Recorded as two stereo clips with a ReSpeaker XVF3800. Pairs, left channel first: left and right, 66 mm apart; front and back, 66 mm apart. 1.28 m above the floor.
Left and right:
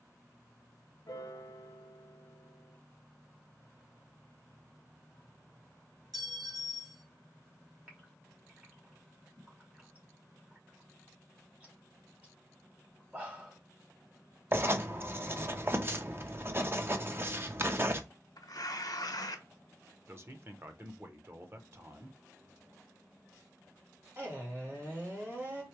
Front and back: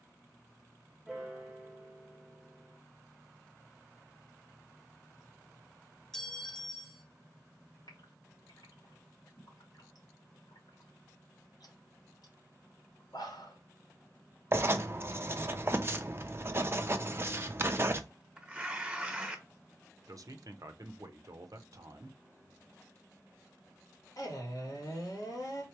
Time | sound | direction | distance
1.1 | a piano | 90° left | 0.8 m
6.1 | a clink | 85° right | 1.6 m
7.9 | a gasp | 20° right | 2.5 m
14.5 | writing | 135° right | 0.6 m
18.4 | tearing paper | 105° left | 0.9 m
20.1 | a man speaking | 140° right | 0.8 m
24.2 | a man speaking | 30° right | 2.5 m